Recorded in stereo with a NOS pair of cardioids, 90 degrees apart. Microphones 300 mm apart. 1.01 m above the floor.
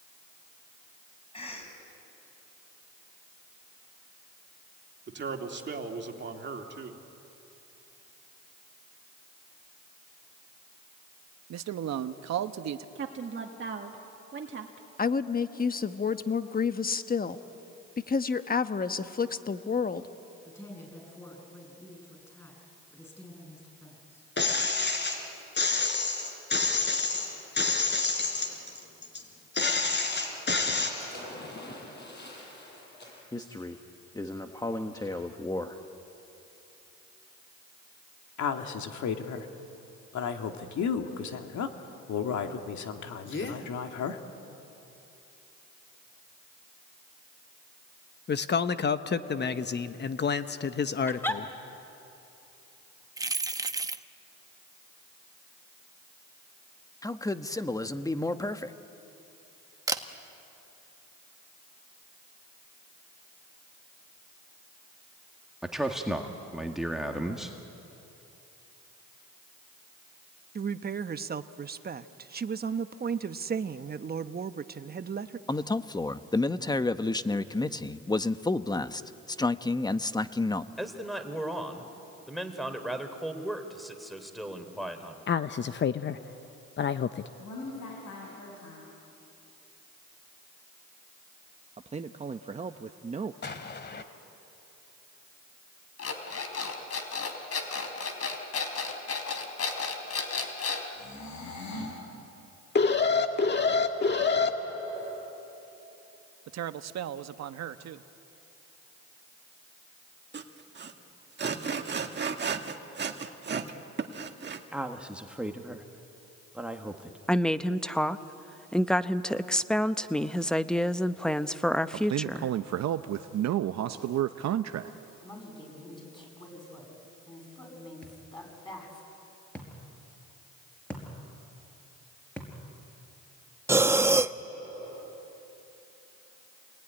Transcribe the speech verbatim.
The terrible spell was upon her, too. Mister Malone called to the... Captain Blood bowed, went out. I would make use of words more grievous still, because your avarice afflicts the world. Britannia led forward ready to attack, but esteemed them as defenders. History is an appalling tale of war. Alice is afraid of her, but I hope that you, Cassandra, will ride with me sometimes yeah. when I drive her. Raskolnikov took the magazine and glanced at his article. How could symbolism be more perfect? I trust not, my dear Adams. To repair her self-respect, she was on the point of saying that Lord Warburton had let her... On the top floor, the Military Revolutionary Committee was in full blast, striking and slacking not. As the night wore on, the men found it rather cold work to sit so still and quiet on it. Alice is afraid of her, but I hope that... A planet calling for help with no... The terrible spell was upon her, too. Alice is afraid of her, but I hope that... I made him talk and got him to expound to me his ideas and plans for our future. Calling for help with no Hospital Earth contract. Monkey gave him to kick with his foot, and his foot remains stuck fast.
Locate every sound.
1.3 s a cough: 20° left, 8 m
5.1 s a man speaking: 35° right, 3 m
11.5 s a man speaking: 65° right, 1.2 m
12.9 s a woman speaking: 40° right, 2.0 m
15.0 s a woman speaking: 30° left, 1.2 m
20.4 s a woman speaking: 10° left, 9.5 m
24.4 s breaking glass: 35° left, 4 m
31.0 s a splash: 35° left, 8.5 m
33.3 s a man speaking: 10° left, 1.4 m
38.4 s a woman speaking: 70° left, 2 m
43.2 s a man speaking: 40° left, 3.5 m
48.3 s a man speaking: 35° left, 1.0 m
51.1 s a giggle: 5° left, 2.0 m
53.2 s keys jangling: 10° right, 0.7 m
57.0 s a man speaking: 10° left, 1.2 m
59.9 s a camera shutter: 10° right, 1.5 m
65.6 s a man speaking: straight ahead, 1.7 m
70.5 s a woman speaking: 30° right, 1.0 m
75.5 s a man speaking: 15° left, 0.9 m
80.8 s a man speaking: straight ahead, 3.5 m
85.3 s a woman speaking: 40° left, 0.7 m
87.4 s a woman speaking: 70° left, 6 m
91.8 s a man speaking: 25° right, 0.8 m
93.4 s an explosion: 35° left, 1.9 m
96.0 s an alarm clock: 55° left, 3.5 m
100.9 s snoring: 70° left, 8 m
102.8 s an alarm: 35° left, 1.8 m
106.5 s a man speaking: 60° right, 1.2 m
110.3 s sawing: 35° right, 1.8 m
114.7 s a woman speaking: 5° right, 1.6 m
117.3 s a woman speaking: straight ahead, 0.8 m
121.9 s a man speaking: 65° right, 0.8 m
125.2 s a woman speaking: 15° left, 9.5 m
128.0 s a thud: 5° left, 5 m
133.7 s breathing: 10° right, 0.7 m